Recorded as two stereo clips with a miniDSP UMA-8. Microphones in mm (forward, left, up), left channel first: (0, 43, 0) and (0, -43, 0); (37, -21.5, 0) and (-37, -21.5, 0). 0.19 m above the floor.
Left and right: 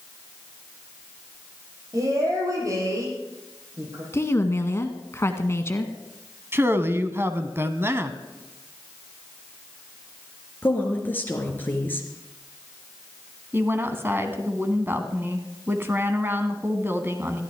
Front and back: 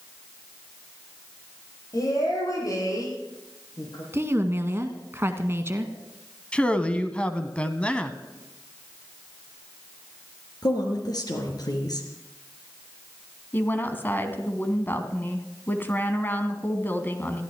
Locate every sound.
1.9 s a woman speaking: 40° right, 8 m
4.1 s a woman speaking: 140° left, 1.7 m
6.5 s a man speaking: 60° right, 1.2 m
10.6 s a woman speaking: 25° left, 3.5 m
13.5 s a woman speaking: 45° right, 1.8 m